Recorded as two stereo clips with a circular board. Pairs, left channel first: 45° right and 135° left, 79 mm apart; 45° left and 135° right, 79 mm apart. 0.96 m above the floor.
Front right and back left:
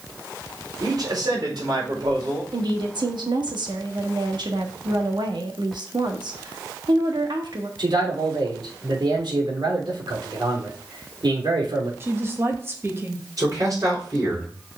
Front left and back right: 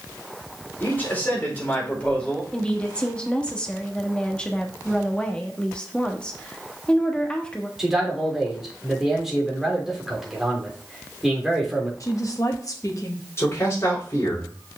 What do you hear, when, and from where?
0.8 s a man speaking: 110° left, 3.5 m; by 2.4 s 120° left, 4 m
2.5 s a woman speaking: 120° left, 1.2 m
7.8 s a man speaking: 140° left, 3 m
12.0 s a woman speaking: 80° left, 1.4 m
13.4 s a man speaking: 100° left, 4 m